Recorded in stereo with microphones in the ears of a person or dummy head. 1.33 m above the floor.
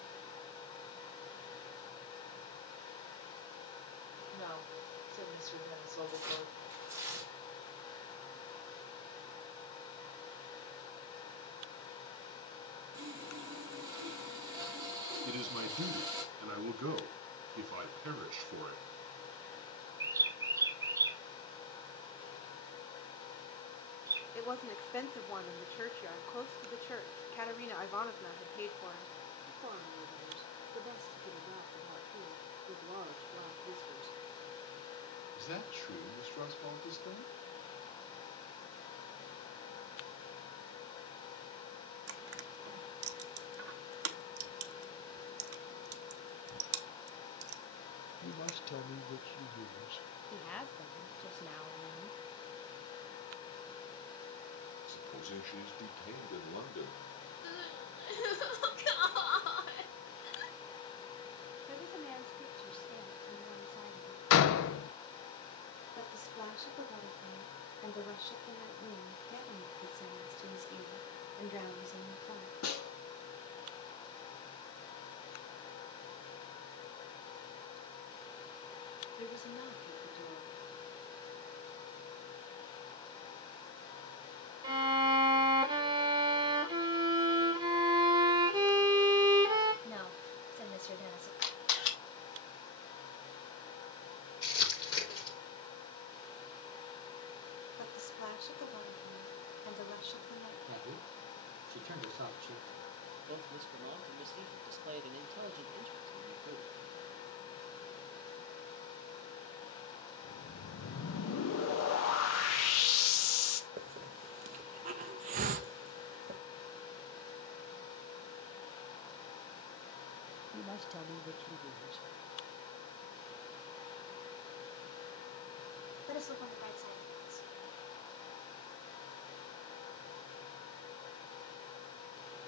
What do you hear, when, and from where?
4.3 s a woman speaking: 15° left (ahead or behind), 4.5 m
6.1 s tearing paper: 15° right (ahead or behind), 2.5 m
12.9 s sawing: 20° right (ahead or behind), 2.5 m
15.2 s a man speaking: 75° right (ahead or behind), 2 m
20.0 s a bird: 10° right (ahead or behind), 0.5 m
24.4 s a woman speaking: 15° left (ahead or behind), 1.2 m
29.5 s a woman speaking: 20° right (ahead or behind), 0.9 m
35.4 s a man speaking: 75° left (ahead or behind), 3 m
42.1 s crushing: 70° right (ahead or behind), 0.7 m
48.2 s a man speaking: 60° left (ahead or behind), 1.3 m
50.3 s a woman speaking: 5° left (ahead or behind), 1.0 m
54.9 s a man speaking: 45° left (ahead or behind), 3.5 m
57.4 s crying: 70° left (ahead or behind), 2.0 m
61.7 s a woman speaking: 10° left (ahead or behind), 1.5 m
64.3 s a door slam: 75° left (ahead or behind), 0.7 m
66.0 s a woman speaking: 15° left (ahead or behind), 3.5 m
72.6 s a snare drum: 85° left, 2 m
79.2 s a woman speaking: 30° left (ahead or behind), 2 m
84.6 s a violin: 15° right (ahead or behind), 0.9 m
89.8 s a woman speaking: 5° left (ahead or behind), 3 m
91.4 s a camera shutter: 70° left (ahead or behind), 2.5 m
94.4 s crumpling: 20° left (ahead or behind), 6 m
97.8 s a woman speaking: 70° left (ahead or behind), 3.5 m
100.7 s a man speaking: 50° right (ahead or behind), 2.0 m
103.3 s a man speaking: 45° right (ahead or behind), 1.0 m
110.2 s a whoosh: 75° left (ahead or behind), 1.2 m
113.8 s a hiss: 45° right (ahead or behind), 0.6 m
120.5 s a man speaking: centre (ahead or behind), 0.8 m
126.1 s a woman speaking: 75° left (ahead or behind), 3 m